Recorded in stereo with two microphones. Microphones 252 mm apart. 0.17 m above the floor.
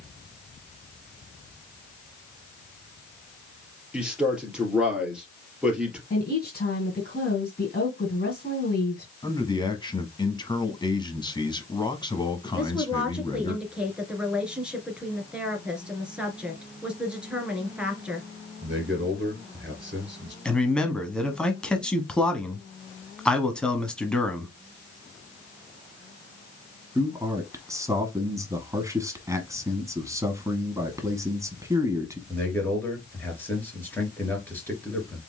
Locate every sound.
3.9 s a man speaking: 5° right (ahead or behind), 3 m
6.1 s a woman speaking: 40° left (ahead or behind), 1.9 m
9.2 s a man speaking: 15° left (ahead or behind), 1.1 m
12.6 s a woman speaking: 5° right (ahead or behind), 2 m
18.6 s a man speaking: 45° right (ahead or behind), 3 m
20.4 s a man speaking: 5° left (ahead or behind), 1.0 m
26.9 s a man speaking: 10° right (ahead or behind), 1.2 m
32.3 s a man speaking: 5° left (ahead or behind), 3 m